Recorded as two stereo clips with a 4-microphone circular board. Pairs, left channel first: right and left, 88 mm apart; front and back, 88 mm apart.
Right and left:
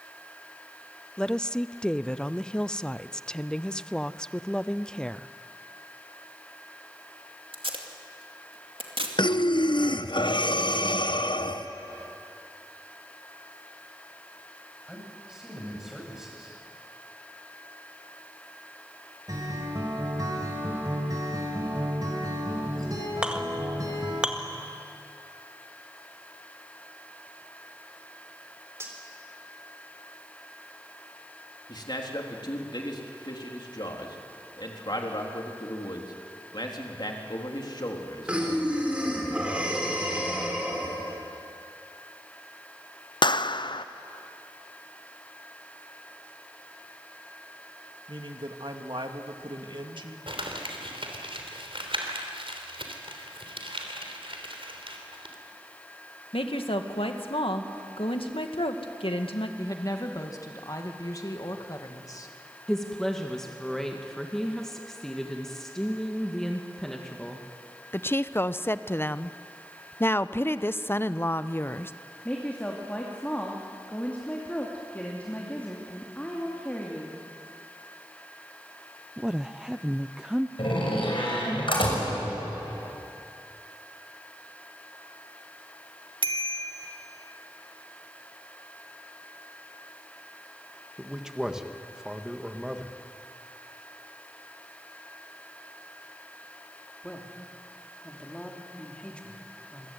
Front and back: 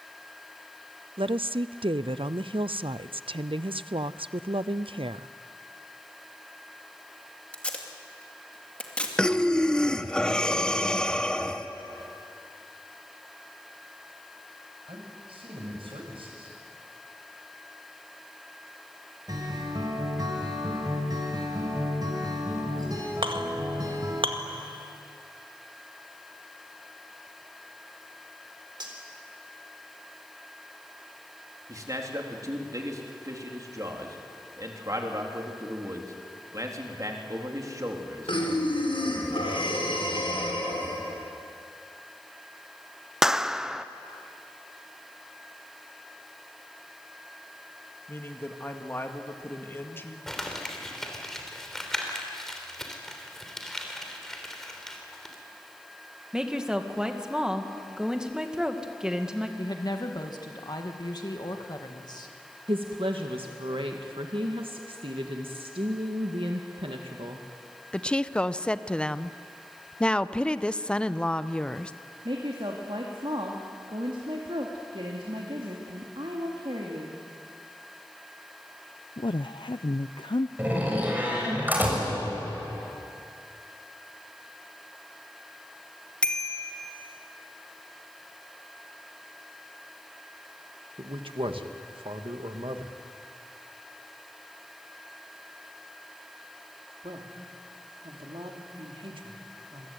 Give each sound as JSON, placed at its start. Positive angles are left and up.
{"t": 1.2, "sound": "a woman speaking", "azimuth_deg": -170, "distance_m": 0.5}
{"t": 7.5, "sound": "tape being pulled", "azimuth_deg": 75, "distance_m": 2.5}
{"t": 9.2, "sound": "breathing", "azimuth_deg": -80, "distance_m": 0.9}
{"t": 14.9, "sound": "a man speaking", "azimuth_deg": 175, "distance_m": 8.0}
{"t": 19.3, "sound": "a guitar", "azimuth_deg": 140, "distance_m": 5.0}
{"t": 23.2, "sound": "a clink", "azimuth_deg": 170, "distance_m": 2.0}
{"t": 28.8, "sound": "cutlery clinking", "azimuth_deg": 150, "distance_m": 3.5}
{"t": 31.7, "sound": "a man speaking", "azimuth_deg": -130, "distance_m": 3.5}
{"t": 38.3, "sound": "breathing", "azimuth_deg": 15, "distance_m": 4.5}
{"t": 43.2, "sound": "a clap", "azimuth_deg": -95, "distance_m": 0.6}
{"t": 48.1, "sound": "a man speaking", "azimuth_deg": 65, "distance_m": 2.0}
{"t": 50.3, "sound": "crumpling", "azimuth_deg": 85, "distance_m": 3.5}
{"t": 56.3, "sound": "a woman speaking", "azimuth_deg": -100, "distance_m": 1.9}
{"t": 59.6, "sound": "a woman speaking", "azimuth_deg": -40, "distance_m": 2.5}
{"t": 62.7, "sound": "a woman speaking", "azimuth_deg": -175, "distance_m": 1.9}
{"t": 67.9, "sound": "a woman speaking", "azimuth_deg": -65, "distance_m": 0.6}
{"t": 72.2, "sound": "a woman speaking", "azimuth_deg": -165, "distance_m": 2.5}
{"t": 79.2, "sound": "a woman speaking", "azimuth_deg": 10, "distance_m": 0.7}
{"t": 80.6, "sound": "a door slam", "azimuth_deg": -110, "distance_m": 6.5}
{"t": 86.2, "sound": "a bicycle bell", "azimuth_deg": 80, "distance_m": 3.0}
{"t": 91.0, "sound": "a man speaking", "azimuth_deg": 175, "distance_m": 1.8}
{"t": 97.0, "sound": "a man speaking", "azimuth_deg": -165, "distance_m": 3.0}